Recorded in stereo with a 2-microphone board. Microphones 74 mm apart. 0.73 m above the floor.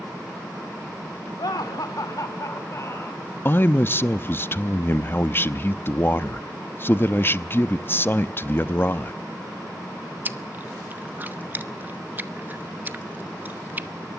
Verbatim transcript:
I myself was telling him how he should heat the water so that I should give its sight to the other eye.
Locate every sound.
1.4 s laughter: 75° left (ahead or behind), 1.7 m; by 3.2 s 40° left (ahead or behind), 3 m
3.5 s a man speaking: 30° left (ahead or behind), 0.7 m
10.2 s chewing: 30° right (ahead or behind), 0.9 m